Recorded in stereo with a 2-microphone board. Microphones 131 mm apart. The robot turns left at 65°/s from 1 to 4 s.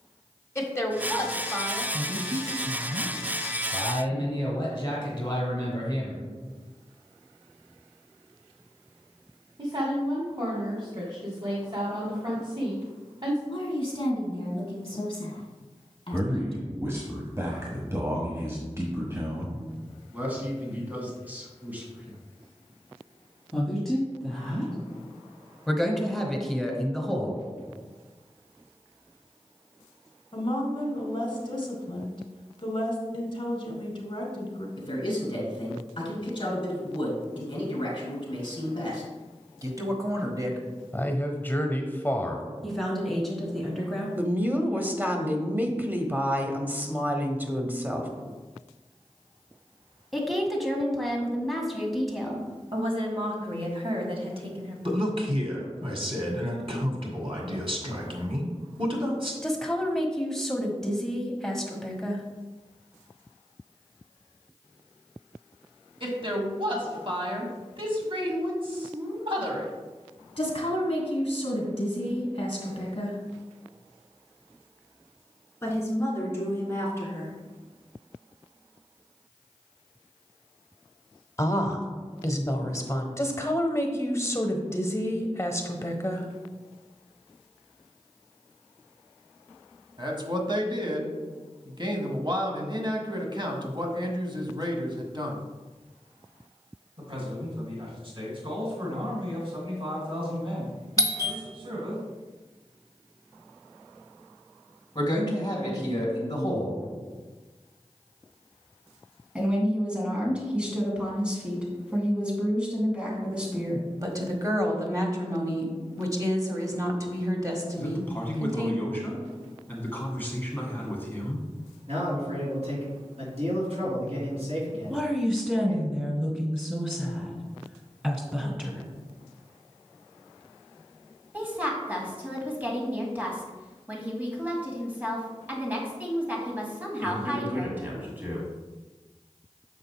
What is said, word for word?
If there was fire. By many a wet jacket do I remember him. He sat in one corner, stretched his legs out on the front seat, and... Why are you standing there looking so sad? Marguerite whispered back the dog in his deeper tone. Last evening he does this, whispering. Oh, you did that? We're going to have it here in the hall. Among them, the less disciplined, the less intelligently directed group. If there isn't anything, I can pitch out a bit of wood in any direction which may seem best. Get to a corner, Dick. I have journeyed far. He found an agent of the underground? The mule was standing meekly by and smiling to himself. It gave the German plan with a mastery of detail. Or was it a mockery of her that had taken her... But look here, I said, an uncomfortable idea striking me. What about... Does color make you sort of dizzy? asked Rebecca. If there was fire, this rain would smother it. Does color make you sort of dizzy? asked Rebecca. But his mother drew him after her. Ah, Isabel responded. Does color make you sort of dizzy? asked Rebecca. That's what they did. It gave them a wild and inaccurate account of what Andrews' raiders had done. The President of the United States calls for an army of seventy-five thousand men. Sir, we're going to have it here in the hall. And when he was unarmed, he stood upon his feet, for he was bruised in the back with a spear. But to the girl, the matrimony, which is or is not to be her destiny. And the parting with Alyosha? And the conversation I had with him? Now I'm afraid it will take a deal of trouble to get him safe again. Why are you standing there looking so sad? asked the hunter. They sat thus till it was getting near dusk, when he recollected himself, and the next thing was that he must somehow hide her.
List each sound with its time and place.
0.6 s a woman speaking: 25° left (ahead or behind), 1.3 m; by 1.8 s 15° left (ahead or behind), 1.3 m
1.9 s a woman speaking: 25° right (ahead or behind), 1.2 m; by 4.7 s 10° right (ahead or behind), 1.2 m
3.7 s a man speaking: 35° left (ahead or behind), 1.4 m
9.6 s a woman speaking: 40° right (ahead or behind), 1.5 m
13.5 s a woman speaking: 45° left (ahead or behind), 2.5 m
16.1 s a man speaking: 20° right (ahead or behind), 1.3 m
20.1 s a man speaking: 15° right (ahead or behind), 2 m
23.5 s a woman speaking: 5° left (ahead or behind), 1.5 m
25.7 s a man speaking: centre (ahead or behind), 1.2 m
30.3 s a woman speaking: 40° left (ahead or behind), 2 m
34.8 s a man speaking: 40° left (ahead or behind), 3 m
39.6 s a man speaking: 30° right (ahead or behind), 1.4 m
40.9 s a man speaking: 15° left (ahead or behind), 1.0 m
42.6 s a woman speaking: centre (ahead or behind), 3 m
44.2 s a woman speaking: 15° right (ahead or behind), 1.0 m
50.1 s a woman speaking: centre (ahead or behind), 1.9 m
52.7 s a woman speaking: 50° right (ahead or behind), 2.0 m
54.9 s a man speaking: 50° right (ahead or behind), 2 m
59.4 s a woman speaking: 5° left (ahead or behind), 1.4 m
66.0 s a woman speaking: 45° right (ahead or behind), 2 m
70.4 s a woman speaking: 50° left (ahead or behind), 2.5 m
75.6 s a woman speaking: 20° left (ahead or behind), 3 m
81.4 s a woman speaking: 25° left (ahead or behind), 1.0 m
83.2 s a woman speaking: 20° left (ahead or behind), 0.9 m
90.0 s a man speaking: 40° right (ahead or behind), 1.5 m
97.0 s a man speaking: 50° right (ahead or behind), 2.5 m
101.0 s a doorbell: 25° left (ahead or behind), 1.5 m
105.0 s a man speaking: 35° left (ahead or behind), 2.5 m
109.3 s a woman speaking: 10° right (ahead or behind), 2.5 m
114.0 s a woman speaking: 30° right (ahead or behind), 1.4 m
117.8 s a man speaking: 15° left (ahead or behind), 2 m
121.9 s a man speaking: 60° right (ahead or behind), 4 m
124.9 s a woman speaking: 10° right (ahead or behind), 1.5 m
131.3 s a woman speaking: 15° right (ahead or behind), 2 m
137.0 s a man speaking: 15° right (ahead or behind), 2.5 m